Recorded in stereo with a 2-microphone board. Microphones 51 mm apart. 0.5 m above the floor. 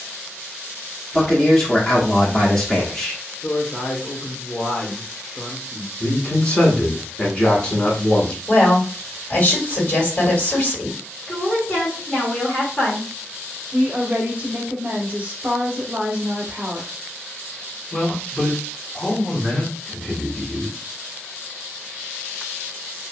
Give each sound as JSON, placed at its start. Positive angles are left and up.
{"t": 1.1, "sound": "a man speaking", "side_deg": 15, "distance_m": 0.7}
{"t": 3.4, "sound": "a man speaking", "side_deg": 35, "distance_m": 1.1}
{"t": 6.0, "sound": "a man speaking", "side_deg": 25, "distance_m": 1.4}
{"t": 8.5, "sound": "a woman speaking", "side_deg": 50, "distance_m": 2.0}
{"t": 11.3, "sound": "a woman speaking", "side_deg": 45, "distance_m": 1.5}
{"t": 13.7, "sound": "a woman speaking", "side_deg": -35, "distance_m": 1.0}
{"t": 17.9, "sound": "a man speaking", "side_deg": 5, "distance_m": 1.3}